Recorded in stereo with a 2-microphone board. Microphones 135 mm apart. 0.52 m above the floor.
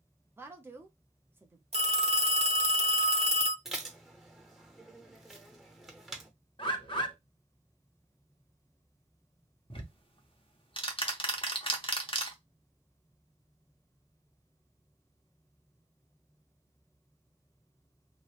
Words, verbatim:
That'll do, said the...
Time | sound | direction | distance
0.4 | a woman speaking | 15° right (ahead or behind) | 0.7 m
1.7 | a phone ringing | 50° right (ahead or behind) | 0.7 m
3.6 | dishes clattering | 5° right (ahead or behind) | 0.7 m
6.6 | a bird | 40° left (ahead or behind) | 0.8 m
9.7 | ticking | 40° left (ahead or behind) | 0.7 m